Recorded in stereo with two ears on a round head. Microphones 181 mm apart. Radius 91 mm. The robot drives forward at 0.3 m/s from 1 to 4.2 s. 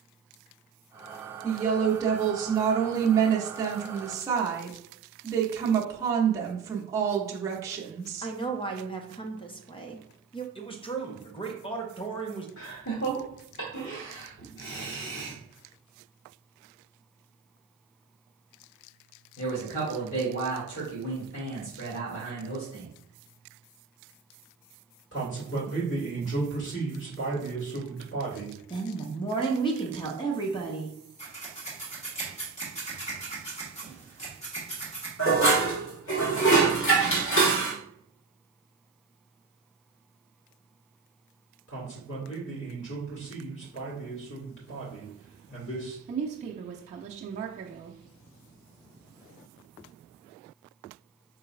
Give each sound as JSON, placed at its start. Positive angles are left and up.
{"t": 1.4, "sound": "a woman speaking", "side_deg": -15, "distance_m": 0.8}
{"t": 8.2, "sound": "a woman speaking", "side_deg": 25, "distance_m": 0.6}
{"t": 10.6, "sound": "a man speaking", "side_deg": 25, "distance_m": 0.6}
{"t": 12.6, "sound": "laughter", "side_deg": 55, "distance_m": 0.9}
{"t": 19.4, "sound": "a man speaking", "side_deg": 60, "distance_m": 1.9}
{"t": 25.1, "sound": "a man speaking", "side_deg": 60, "distance_m": 2.5}
{"t": 28.7, "sound": "a woman speaking", "side_deg": 20, "distance_m": 0.7}
{"t": 31.2, "sound": "scissors", "side_deg": 30, "distance_m": 1.3}
{"t": 35.2, "sound": "dishes clattering", "side_deg": 65, "distance_m": 1.1}
{"t": 41.7, "sound": "a man speaking", "side_deg": 60, "distance_m": 1.8}
{"t": 46.1, "sound": "a woman speaking", "side_deg": -35, "distance_m": 0.5}